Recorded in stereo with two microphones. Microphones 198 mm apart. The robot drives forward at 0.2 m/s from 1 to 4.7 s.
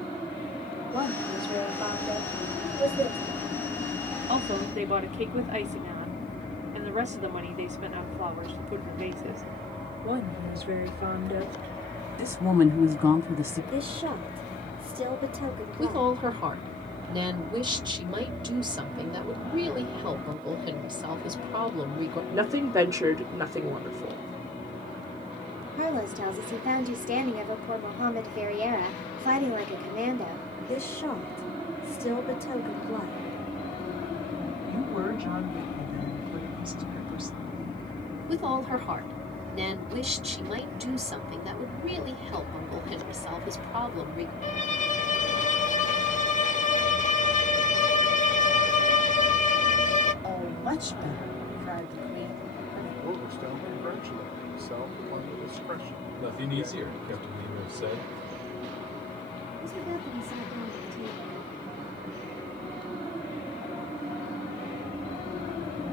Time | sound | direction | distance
0.9 | a woman speaking | 25° right (ahead or behind) | 2.0 m
4.3 | a woman speaking | 35° right (ahead or behind) | 0.8 m
10.0 | a woman speaking | 55° right (ahead or behind) | 1.1 m
12.2 | a woman speaking | 10° right (ahead or behind) | 0.9 m
13.7 | a woman speaking | 30° right (ahead or behind) | 1.5 m
15.8 | a woman speaking | 25° right (ahead or behind) | 1.0 m
22.3 | a woman speaking | 15° right (ahead or behind) | 0.7 m
25.8 | a woman speaking | 45° right (ahead or behind) | 0.9 m
30.7 | a woman speaking | 15° left (ahead or behind) | 0.9 m
34.6 | a woman speaking | 25° right (ahead or behind) | 2 m
38.3 | a woman speaking | 30° right (ahead or behind) | 1.4 m
44.4 | a violin | 40° left (ahead or behind) | 0.6 m
50.2 | a woman speaking | 60° right (ahead or behind) | 2.5 m
53.0 | a man speaking | 50° right (ahead or behind) | 1.3 m
56.2 | a man speaking | 55° right (ahead or behind) | 2.5 m
59.6 | a woman speaking | 15° right (ahead or behind) | 1.4 m